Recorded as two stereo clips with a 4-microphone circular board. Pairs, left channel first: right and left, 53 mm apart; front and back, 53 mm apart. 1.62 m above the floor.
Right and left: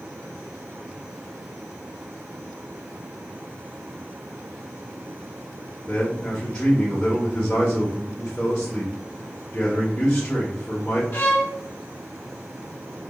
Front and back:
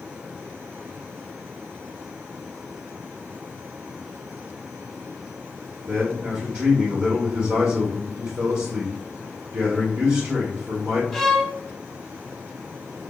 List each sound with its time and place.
5.9 s a man speaking: 155° right, 1.1 m
11.1 s a violin: 80° right, 1.0 m